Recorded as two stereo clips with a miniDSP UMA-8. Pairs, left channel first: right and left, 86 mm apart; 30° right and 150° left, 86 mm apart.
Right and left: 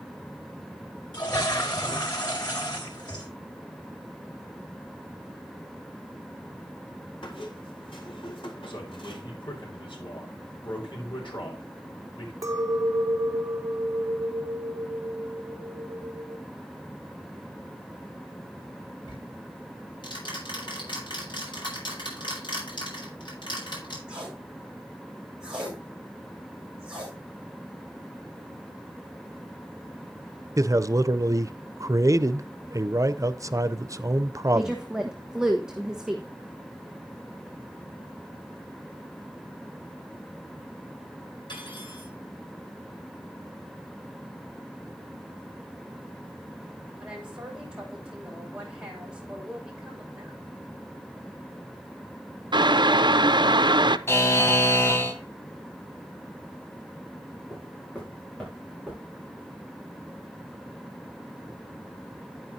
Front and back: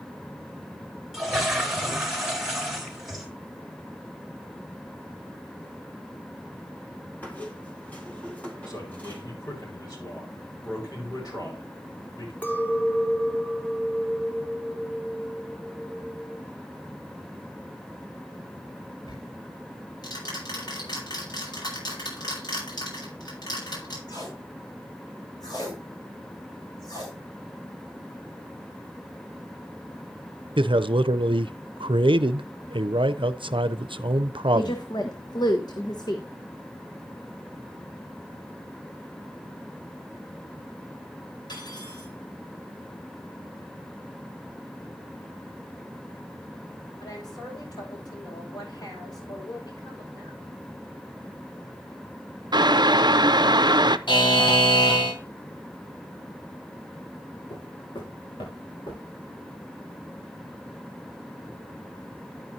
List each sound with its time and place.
1.1 s a toilet flushing: 125° right, 3.5 m
7.2 s a squeak: 100° right, 3.5 m
8.7 s a man speaking: 70° right, 5.5 m
12.4 s a clink: 40° left, 2.5 m
19.0 s ticking: 60° right, 7.5 m
24.1 s tape being pulled: 10° left, 5.5 m
30.6 s a man speaking: 140° left, 0.6 m
34.5 s a woman speaking: 5° left, 1.2 m
41.5 s cutlery clinking: 60° right, 9.5 m
47.0 s a woman speaking: 10° left, 6 m
52.5 s boiling: 115° left, 0.6 m
54.1 s a buzzer: 35° right, 2.5 m
57.5 s footsteps: 15° right, 6.5 m; by 59.0 s 10° right, 6.5 m